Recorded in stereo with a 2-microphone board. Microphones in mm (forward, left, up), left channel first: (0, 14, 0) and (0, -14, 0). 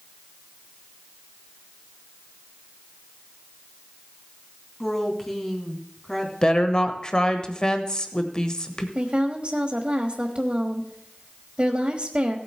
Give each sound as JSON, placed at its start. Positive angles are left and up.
{"t": 4.8, "sound": "a woman speaking", "side_deg": 10, "distance_m": 2.0}
{"t": 6.4, "sound": "a woman speaking", "side_deg": 25, "distance_m": 1.1}
{"t": 8.9, "sound": "a woman speaking", "side_deg": -40, "distance_m": 1.3}